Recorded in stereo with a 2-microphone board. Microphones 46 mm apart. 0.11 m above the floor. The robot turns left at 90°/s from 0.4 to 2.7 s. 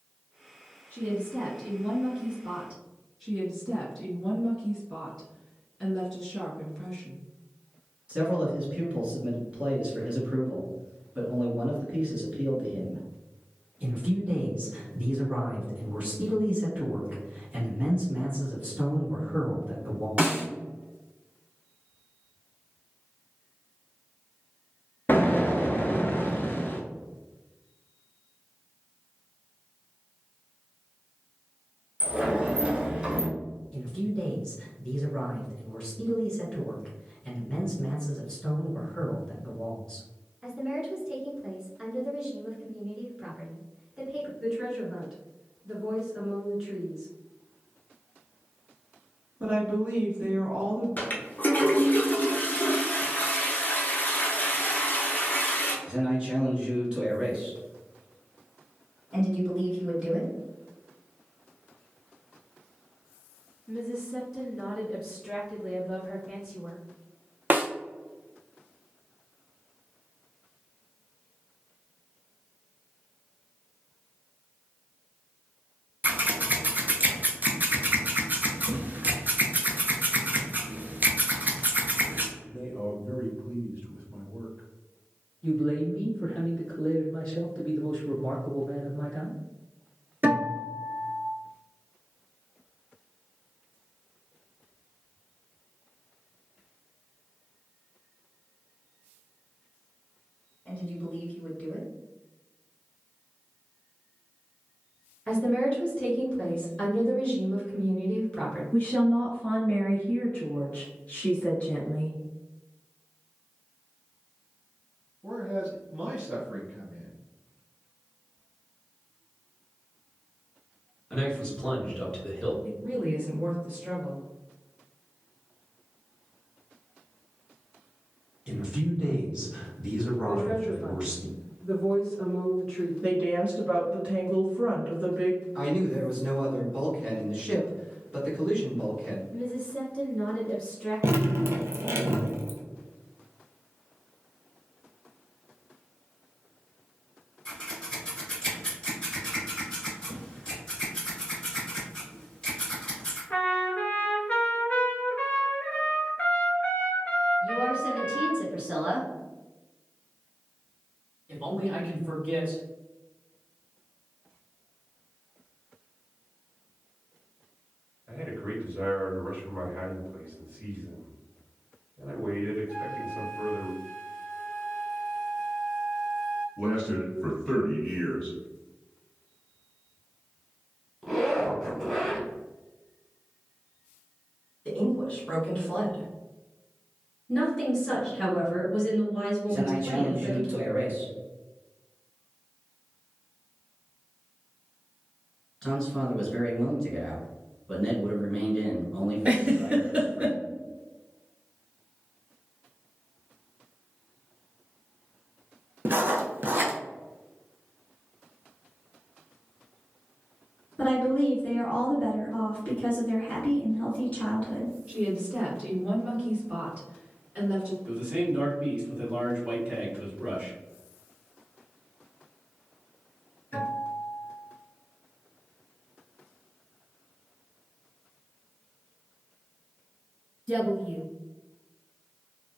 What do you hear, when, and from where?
0.9 s a woman speaking: 90° left, 1.9 m; by 2.8 s 70° right, 1.9 m
3.2 s a woman speaking: 10° left (ahead or behind), 1.4 m
8.1 s a man speaking: 25° right (ahead or behind), 1.1 m
13.8 s a man speaking: 25° right (ahead or behind), 1.4 m
20.2 s a snare drum: 30° right (ahead or behind), 1.9 m
25.1 s an explosion: 45° left (ahead or behind), 0.6 m
32.0 s a sliding door: 20° right (ahead or behind), 0.6 m
33.7 s a man speaking: 20° left (ahead or behind), 1.2 m
40.4 s a woman speaking: 15° right (ahead or behind), 1.2 m
44.4 s a woman speaking: 10° right (ahead or behind), 1.1 m
49.4 s a woman speaking: 20° right (ahead or behind), 1.2 m
51.0 s a toilet flushing: 40° left (ahead or behind), 0.7 m
55.9 s a man speaking: 20° right (ahead or behind), 1.1 m
59.1 s a woman speaking: 15° right (ahead or behind), 1.5 m
63.7 s a woman speaking: centre (ahead or behind), 1.2 m
67.5 s a snare drum: 40° right (ahead or behind), 0.5 m
76.0 s scissors: 40° right (ahead or behind), 0.5 m
82.5 s a man speaking: 45° right (ahead or behind), 1.7 m
85.4 s a man speaking: 20° left (ahead or behind), 1.8 m
90.2 s a guitar: 40° right (ahead or behind), 1.3 m
100.7 s a woman speaking: 25° left (ahead or behind), 1.8 m
105.3 s a woman speaking: 25° left (ahead or behind), 1.2 m
108.7 s a woman speaking: 30° left (ahead or behind), 1.4 m
115.2 s a man speaking: 20° right (ahead or behind), 1.7 m
121.1 s a man speaking: 15° left (ahead or behind), 1.1 m
122.6 s a woman speaking: 30° right (ahead or behind), 1.6 m
128.5 s a man speaking: 15° right (ahead or behind), 1.4 m
130.2 s a woman speaking: 5° left (ahead or behind), 1.1 m
133.0 s a woman speaking: 25° right (ahead or behind), 1.4 m
135.6 s a man speaking: 15° right (ahead or behind), 1.1 m
139.3 s a woman speaking: 20° left (ahead or behind), 1.1 m
141.0 s dripping: 70° right (ahead or behind), 0.5 m
147.4 s scissors: 20° left (ahead or behind), 1.8 m
153.3 s a trumpet: 30° left (ahead or behind), 0.6 m
157.4 s a woman speaking: 20° right (ahead or behind), 1.1 m
161.3 s a man speaking: 30° right (ahead or behind), 1.9 m
168.1 s a man speaking: 40° right (ahead or behind), 1.9 m
172.7 s a flute: 15° left (ahead or behind), 0.6 m
176.6 s a man speaking: 10° right (ahead or behind), 1.6 m
181.0 s a zipper: 5° left (ahead or behind), 1.3 m
184.7 s a woman speaking: 25° left (ahead or behind), 1.4 m
187.3 s a woman speaking: 15° left (ahead or behind), 1.6 m
189.5 s a man speaking: 45° right (ahead or behind), 1.4 m
195.6 s a man speaking: 15° left (ahead or behind), 1.3 m
199.2 s a giggle: 25° right (ahead or behind), 0.6 m
205.8 s writing: 50° right (ahead or behind), 0.6 m
210.8 s a woman speaking: 30° left (ahead or behind), 1.6 m
214.9 s a woman speaking: 35° right (ahead or behind), 1.8 m
217.8 s a man speaking: 20° right (ahead or behind), 1.5 m
223.5 s a guitar: 30° left (ahead or behind), 1.6 m
230.5 s a woman speaking: centre (ahead or behind), 1.5 m